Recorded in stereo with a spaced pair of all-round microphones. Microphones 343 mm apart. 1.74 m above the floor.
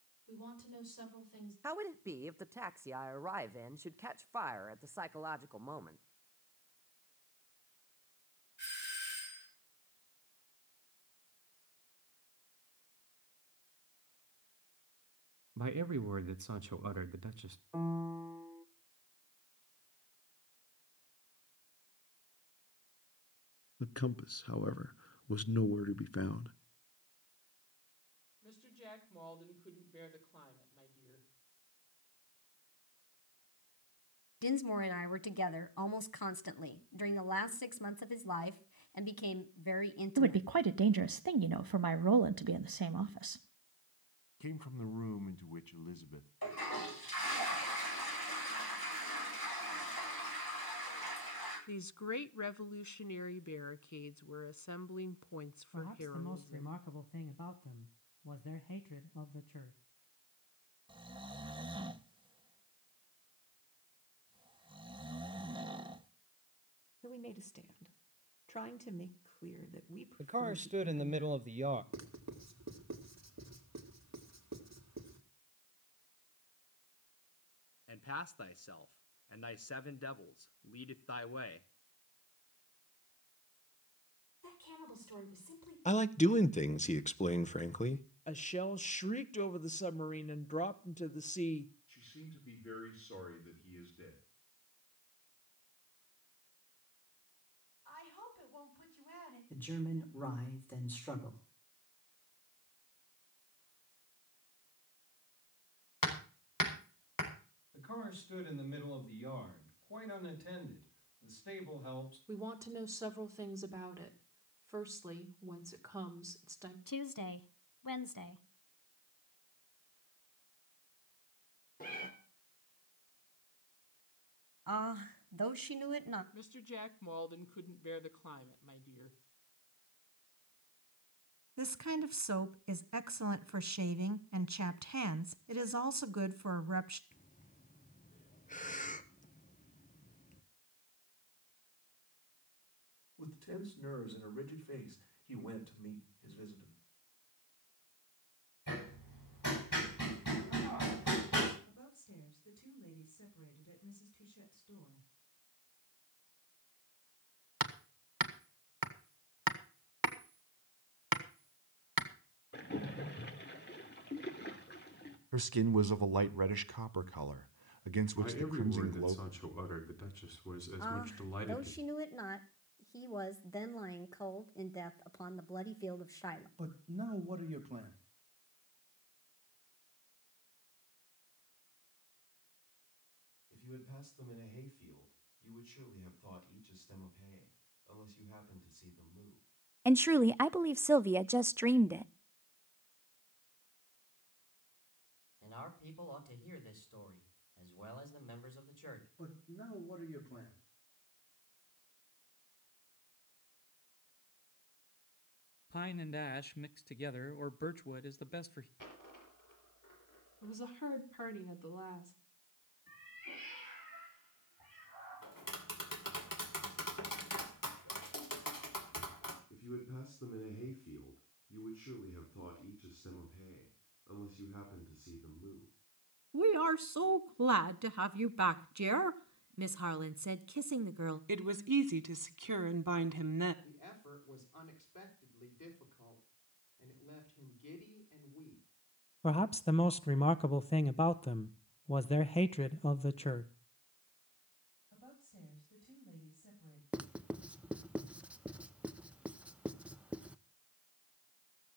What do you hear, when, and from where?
0.3 s a woman speaking: 70° left (ahead or behind), 8.5 m; by 1.5 s 75° left (ahead or behind), 10 m
1.6 s a woman speaking: 10° right (ahead or behind), 0.7 m
8.6 s a doorbell: 30° left (ahead or behind), 4.5 m
15.6 s a man speaking: 55° right (ahead or behind), 0.7 m
17.7 s a piano: 5° right (ahead or behind), 0.6 m
23.8 s a man speaking: 40° left (ahead or behind), 0.8 m
28.4 s a woman speaking: 15° left (ahead or behind), 4.5 m
34.4 s a woman speaking: 75° left (ahead or behind), 1.2 m
40.2 s a woman speaking: 70° right (ahead or behind), 0.7 m
44.4 s a man speaking: 70° left (ahead or behind), 1.1 m
46.4 s a toilet flushing: 75° left (ahead or behind), 8.5 m
51.7 s a woman speaking: 50° left (ahead or behind), 0.8 m
55.7 s a man speaking: 65° left (ahead or behind), 1.1 m
60.9 s snoring: 15° right (ahead or behind), 0.8 m
67.0 s a woman speaking: 20° left (ahead or behind), 1.7 m
70.2 s a man speaking: 20° right (ahead or behind), 0.9 m
71.9 s writing: 45° right (ahead or behind), 2 m
77.9 s a man speaking: 40° left (ahead or behind), 0.9 m
84.4 s a woman speaking: 75° left (ahead or behind), 7.5 m
85.8 s a man speaking: 20° left (ahead or behind), 0.8 m
88.3 s a woman speaking: 20° left (ahead or behind), 1.1 m
91.9 s a man speaking: 35° left (ahead or behind), 5.5 m
97.8 s a woman speaking: 85° left, 8.5 m
99.5 s a man speaking: 5° left (ahead or behind), 3.5 m
106.0 s hammering: 65° left (ahead or behind), 4.5 m
107.7 s a man speaking: 85° left, 8.5 m
112.3 s a woman speaking: 10° right (ahead or behind), 2.5 m
116.9 s a woman speaking: 65° left (ahead or behind), 1.1 m
121.8 s a cat meowing: 25° left (ahead or behind), 3 m
124.7 s a woman speaking: 65° right (ahead or behind), 1.2 m
126.3 s a woman speaking: 55° left (ahead or behind), 1.3 m
131.6 s a woman speaking: 50° right (ahead or behind), 1.0 m
137.1 s breathing: 20° left (ahead or behind), 0.9 m
143.2 s a man speaking: 85° left, 6.5 m
148.7 s hammering: 65° left (ahead or behind), 9.5 m
151.7 s a woman speaking: 50° left (ahead or behind), 8.5 m
157.6 s hammering: 65° right (ahead or behind), 1.6 m
162.5 s a splash: 30° left (ahead or behind), 2 m
165.3 s a man speaking: 80° right, 1.0 m
168.2 s a man speaking: 10° left (ahead or behind), 4.5 m
170.8 s a woman speaking: 10° left (ahead or behind), 1.9 m
176.6 s a man speaking: 20° right (ahead or behind), 2.5 m
183.5 s a man speaking: 70° left (ahead or behind), 9.5 m
189.8 s a woman speaking: 5° right (ahead or behind), 0.5 m
195.4 s a man speaking: 60° left (ahead or behind), 4 m
199.2 s a man speaking: 25° left (ahead or behind), 4 m
205.7 s a man speaking: 25° left (ahead or behind), 0.7 m
208.8 s a dropped coin: 55° left (ahead or behind), 5.5 m
210.4 s a woman speaking: 60° left (ahead or behind), 3.5 m
212.9 s a cat meowing: 75° left (ahead or behind), 9 m
215.2 s tapping: 60° left (ahead or behind), 2.5 m
219.5 s a man speaking: 45° left (ahead or behind), 4.5 m
226.3 s a woman speaking: 50° right (ahead or behind), 1.0 m
231.3 s a woman speaking: 60° right (ahead or behind), 1.2 m
233.6 s a woman speaking: 60° left (ahead or behind), 4 m
239.2 s a man speaking: 15° left (ahead or behind), 0.8 m
244.9 s a woman speaking: 85° left, 9.5 m
246.9 s writing: 5° right (ahead or behind), 0.7 m